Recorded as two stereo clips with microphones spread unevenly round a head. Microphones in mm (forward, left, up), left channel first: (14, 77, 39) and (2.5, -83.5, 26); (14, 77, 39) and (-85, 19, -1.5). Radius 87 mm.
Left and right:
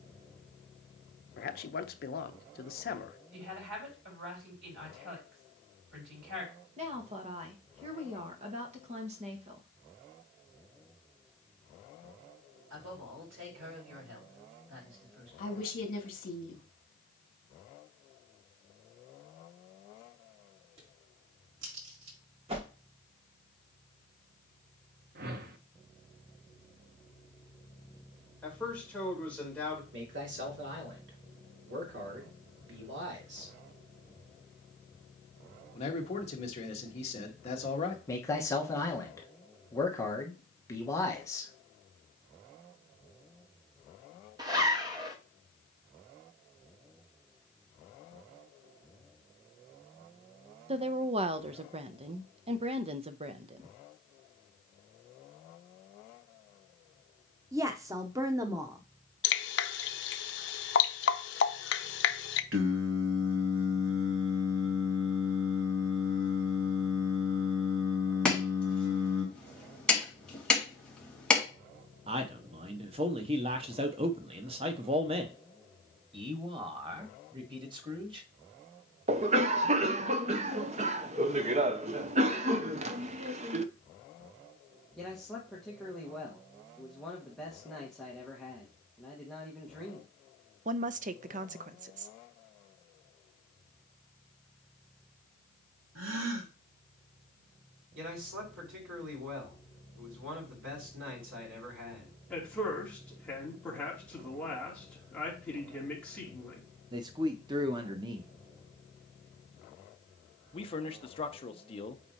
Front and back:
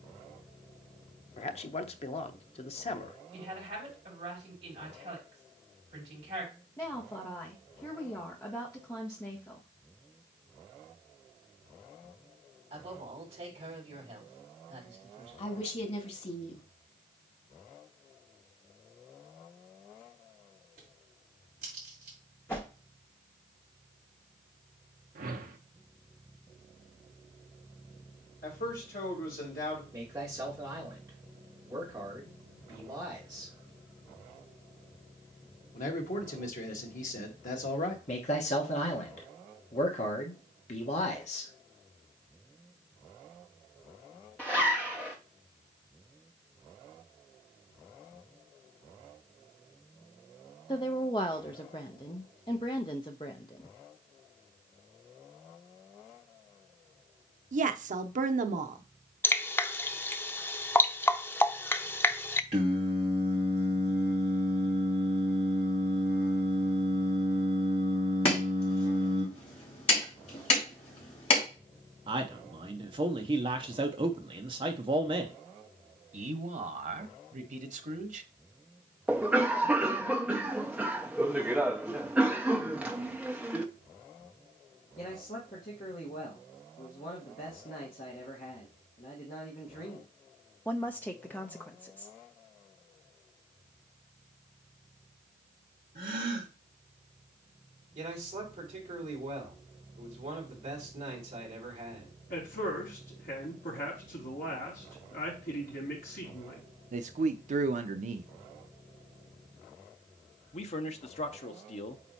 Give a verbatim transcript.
Perhaps she once belonged to the summer. He had a habit of writing in italics, printing characters. Now, thought I, here we are, about to climb Snaefell. Above all, take care of your health. That is the first. I wish he had never seen you. At first Toad was endowed. Make thyself an island. Work hard. Be wise. When I reported to Mister Innocent, he said, that's all right. Make thyself an island. Work hard. Be wise. So there were Wilders of Brandon and Brandons of Brandon. Yes, I'll burn them all. I don't mind, if only he lashes out openly in the sight of all men. You are? Repeated Scrooge. Yet I slept particularly well. It was one of the best nights I'd ever had, and I did not even dream it. One must take the consequences. Yet I slept particularly well. It was one of the best nights I had ever had. At first, and perhaps to the last, I pitied him exceedingly. They squeaked through underneath. We furnish the structural steel,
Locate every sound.
1.4 s a man speaking: 50° left, 0.8 m
3.3 s a woman speaking: 105° right, 5 m
6.8 s a woman speaking: 40° right, 1.4 m
12.7 s a man speaking: 100° right, 5 m
15.4 s a woman speaking: 50° left, 2 m
20.8 s a crack: 115° right, 4 m
22.5 s a whoosh: 35° right, 1.5 m
25.1 s a whoosh: 130° right, 0.7 m
28.4 s a man speaking: 5° left, 3.5 m
29.9 s a man speaking: 80° right, 3 m
35.7 s a man speaking: 30° left, 1.7 m
38.1 s a man speaking: 15° left, 1.2 m
44.4 s a zipper: 30° right, 1.2 m
50.7 s a woman speaking: 35° right, 0.6 m
57.5 s a woman speaking: 165° right, 0.6 m
59.2 s dripping: 90° left, 0.5 m
62.5 s singing: 85° right, 1.7 m
68.2 s chopping: 5° left, 3 m
72.1 s a man speaking: 95° right, 0.6 m
76.1 s a man speaking: 160° right, 1.3 m
79.1 s a cough: 50° right, 0.6 m
85.0 s a man speaking: straight ahead, 1.4 m
90.7 s a woman speaking: 45° right, 0.5 m
96.0 s a gasp: 105° right, 1.2 m
98.0 s a man speaking: 100° right, 5 m
102.3 s a man speaking: 5° left, 3 m
106.9 s a man speaking: 160° right, 0.5 m
110.5 s a man speaking: 30° left, 0.7 m